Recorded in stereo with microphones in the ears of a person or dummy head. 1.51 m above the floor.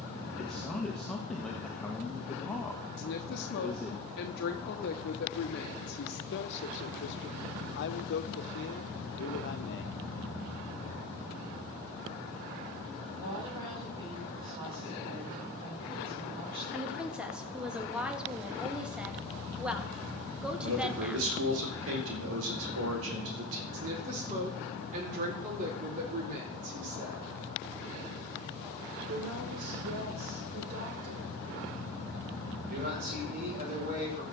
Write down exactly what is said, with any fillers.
It sounded something like the howling of a dog. Sniff the smoke and drink the liquid that remains. He still said, Sir Tristram, I will go to the field and do what I may. And the princess, who was a wise woman, only said, well, go to bed now. The schools of painting owes its origin to the tea. Sniff the smoke and drink the liquid that remains, he said. Perhaps that's the doctor. Do not see any other way for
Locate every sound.
0.4 s a man speaking: centre (ahead or behind), 1.6 m
3.0 s a woman speaking: 65° left (ahead or behind), 1.2 m
6.3 s a man speaking: 70° left (ahead or behind), 1.2 m
13.2 s a woman speaking: 30° right (ahead or behind), 8.5 m
16.7 s a woman speaking: centre (ahead or behind), 1.7 m
20.6 s a man speaking: 75° right (ahead or behind), 4 m
23.7 s a woman speaking: 40° right (ahead or behind), 4 m
29.1 s a woman speaking: 80° right, 3.5 m
32.7 s a man speaking: 55° right (ahead or behind), 5.5 m